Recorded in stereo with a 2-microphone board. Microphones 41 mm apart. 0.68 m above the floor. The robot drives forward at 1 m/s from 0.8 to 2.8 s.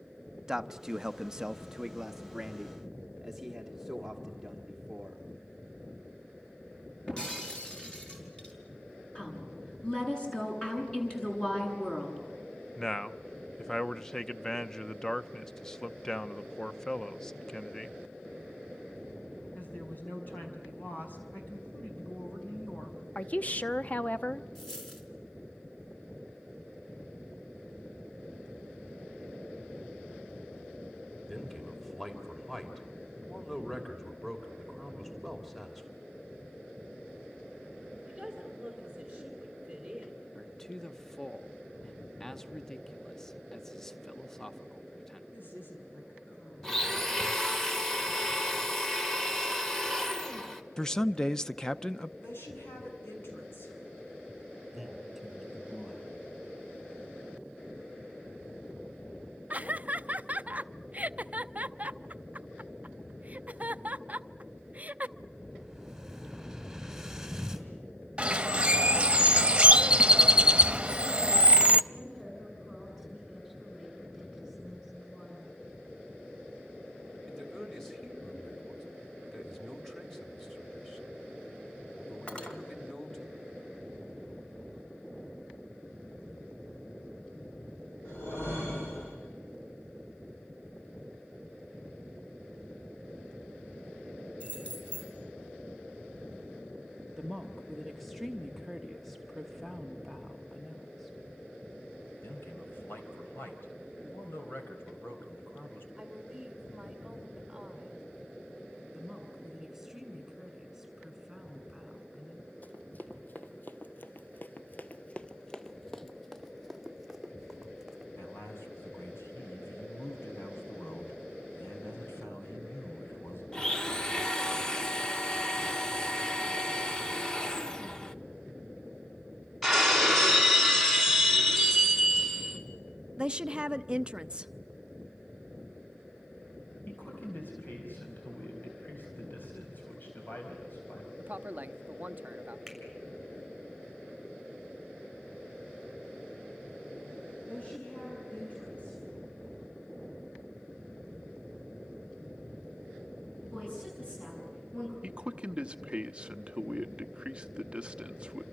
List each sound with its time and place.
0.5 s a man speaking: 15° right (ahead or behind), 0.8 m; by 5.2 s 5° right (ahead or behind), 1.7 m
7.1 s breaking glass: 20° left (ahead or behind), 5 m
9.2 s a woman speaking: 20° left (ahead or behind), 7.5 m
12.8 s a man speaking: 15° left (ahead or behind), 0.6 m
19.6 s a woman speaking: 45° left (ahead or behind), 5.5 m
23.1 s a woman speaking: 35° left (ahead or behind), 0.7 m
24.6 s a dropped coin: 10° left (ahead or behind), 3 m
31.3 s a man speaking: 5° left (ahead or behind), 2.5 m
38.1 s a woman speaking: centre (ahead or behind), 3 m
40.4 s a man speaking: 10° left (ahead or behind), 0.9 m
45.3 s a woman speaking: 55° left (ahead or behind), 8.5 m
46.6 s a blender: 10° left (ahead or behind), 1.6 m
50.8 s a man speaking: 15° left (ahead or behind), 0.5 m
52.2 s a woman speaking: 70° left (ahead or behind), 7.5 m
54.7 s a man speaking: 5° right (ahead or behind), 8.5 m
59.5 s laughter: 40° right (ahead or behind), 0.6 m
65.2 s an explosion: 5° right (ahead or behind), 4 m
68.2 s a bird: 30° right (ahead or behind), 0.7 m
71.9 s a woman speaking: 5° left (ahead or behind), 6.5 m
77.3 s a man speaking: 10° left (ahead or behind), 3 m
82.3 s cutlery clinking: 25° left (ahead or behind), 2.5 m
88.0 s a whoosh: 70° left (ahead or behind), 8 m
94.4 s keys jangling: 25° left (ahead or behind), 7.5 m
97.2 s a woman speaking: 5° left (ahead or behind), 1.2 m
102.2 s a man speaking: 55° left (ahead or behind), 4 m
106.0 s a woman speaking: 5° right (ahead or behind), 3 m
108.9 s a woman speaking: 5° right (ahead or behind), 7 m
112.6 s running footsteps: 40° left (ahead or behind), 1.9 m; by 118.1 s 10° right (ahead or behind), 3 m
118.2 s a man speaking: 75° left (ahead or behind), 4.5 m
123.5 s a blender: 15° left (ahead or behind), 1.1 m
129.6 s breaking glass: 5° left (ahead or behind), 3 m
133.2 s a woman speaking: 25° right (ahead or behind), 0.6 m
136.9 s a man speaking: 50° left (ahead or behind), 4 m
141.2 s a man speaking: 45° right (ahead or behind), 0.7 m
142.7 s a finger snap: 5° left (ahead or behind), 6.5 m
147.5 s a woman speaking: 35° left (ahead or behind), 7.5 m
153.4 s a woman speaking: 25° left (ahead or behind), 8.5 m
155.0 s a man speaking: 25° right (ahead or behind), 1.0 m